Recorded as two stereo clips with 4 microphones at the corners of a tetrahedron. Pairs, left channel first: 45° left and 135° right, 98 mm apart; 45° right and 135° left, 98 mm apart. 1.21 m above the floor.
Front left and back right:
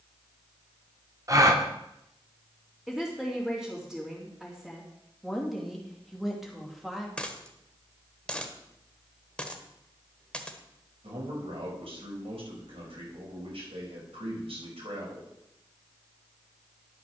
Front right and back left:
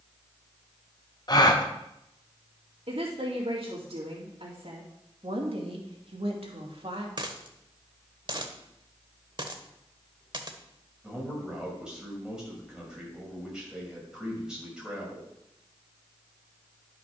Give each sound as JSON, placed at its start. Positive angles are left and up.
{"t": 1.3, "sound": "a gasp", "azimuth_deg": -85, "distance_m": 1.2}
{"t": 2.9, "sound": "a woman speaking", "azimuth_deg": 140, "distance_m": 3.0}
{"t": 5.2, "sound": "a woman speaking", "azimuth_deg": 135, "distance_m": 2.5}
{"t": 7.2, "sound": "a dropped coin", "azimuth_deg": 120, "distance_m": 1.3}
{"t": 11.0, "sound": "a man speaking", "azimuth_deg": -145, "distance_m": 5.5}